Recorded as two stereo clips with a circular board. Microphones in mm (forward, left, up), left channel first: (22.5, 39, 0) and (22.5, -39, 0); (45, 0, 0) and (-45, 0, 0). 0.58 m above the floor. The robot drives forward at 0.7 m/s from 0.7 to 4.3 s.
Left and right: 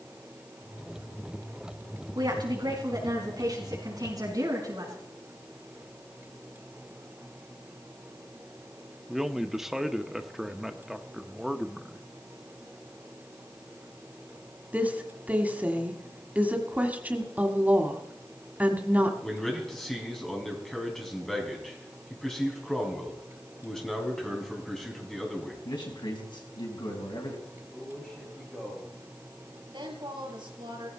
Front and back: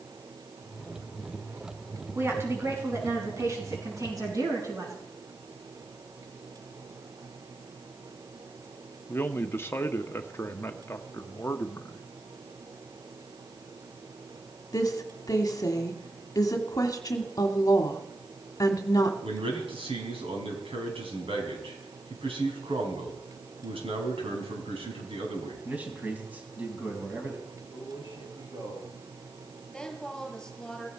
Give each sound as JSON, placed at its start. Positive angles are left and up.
{"t": 2.1, "sound": "a woman speaking", "azimuth_deg": -115, "distance_m": 5.0}
{"t": 9.1, "sound": "a man speaking", "azimuth_deg": -10, "distance_m": 0.8}
{"t": 14.7, "sound": "a woman speaking", "azimuth_deg": -25, "distance_m": 1.5}
{"t": 19.2, "sound": "a man speaking", "azimuth_deg": 175, "distance_m": 4.0}
{"t": 25.6, "sound": "a man speaking", "azimuth_deg": 110, "distance_m": 4.0}
{"t": 27.5, "sound": "a man speaking", "azimuth_deg": 165, "distance_m": 9.0}
{"t": 29.7, "sound": "a woman speaking", "azimuth_deg": -85, "distance_m": 4.5}